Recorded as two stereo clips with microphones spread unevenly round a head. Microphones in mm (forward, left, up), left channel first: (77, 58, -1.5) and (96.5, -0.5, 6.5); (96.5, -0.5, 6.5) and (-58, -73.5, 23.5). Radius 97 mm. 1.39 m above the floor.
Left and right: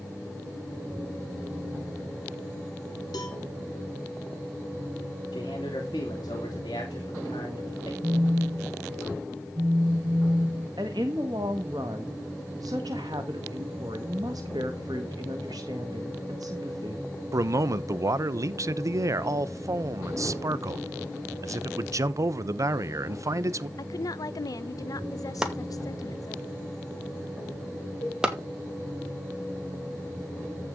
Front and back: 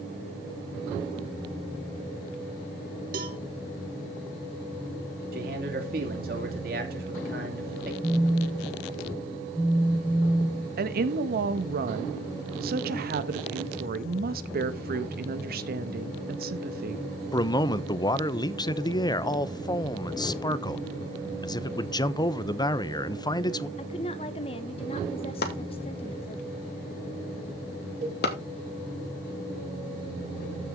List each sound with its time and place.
3.1 s a cowbell: 160° left, 1.1 m
5.3 s a man speaking: 160° left, 3 m
8.0 s a phone buzzing: 65° right, 1.6 m
10.8 s a woman speaking: 130° right, 1.5 m
17.3 s a man speaking: 40° right, 0.9 m
23.8 s a woman speaking: 90° left, 0.9 m
25.4 s chopping: 5° left, 2.5 m
28.0 s a cowbell: 150° left, 3 m